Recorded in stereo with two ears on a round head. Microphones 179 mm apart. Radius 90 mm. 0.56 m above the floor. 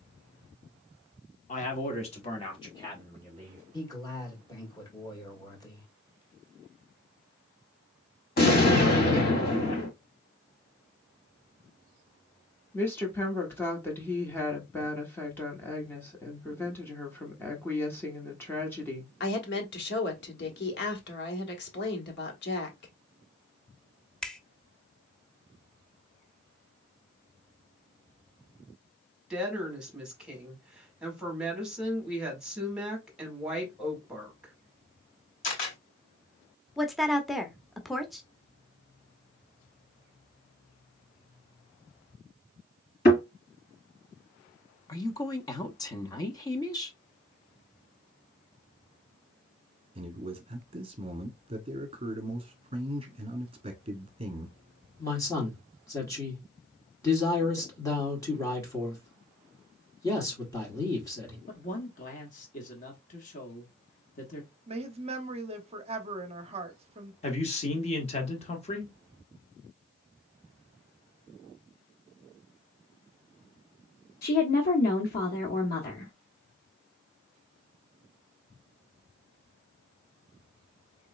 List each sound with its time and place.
1.5 s a man speaking: 35° left (ahead or behind), 1.0 m; by 3.6 s 15° left (ahead or behind), 2 m
3.7 s a man speaking: 20° left (ahead or behind), 1.8 m
8.4 s an explosion: 45° left (ahead or behind), 2 m
12.7 s a woman speaking: 10° left (ahead or behind), 1.1 m
19.2 s a woman speaking: 55° left (ahead or behind), 1.5 m
24.2 s a finger snap: 5° left (ahead or behind), 0.6 m
29.3 s a woman speaking: 5° right (ahead or behind), 1.9 m
35.4 s a camera shutter: 60° left (ahead or behind), 3 m
36.8 s a woman speaking: centre (ahead or behind), 0.7 m
43.0 s a thud: 50° left (ahead or behind), 3 m
44.9 s a woman speaking: 20° left (ahead or behind), 0.6 m
50.0 s a man speaking: 30° right (ahead or behind), 1.3 m
55.0 s a man speaking: 15° left (ahead or behind), 1.5 m
61.5 s a man speaking: 40° left (ahead or behind), 1.2 m
64.7 s a woman speaking: 30° right (ahead or behind), 0.8 m
67.2 s a man speaking: 35° left (ahead or behind), 1.1 m
74.2 s a woman speaking: 50° left (ahead or behind), 1.0 m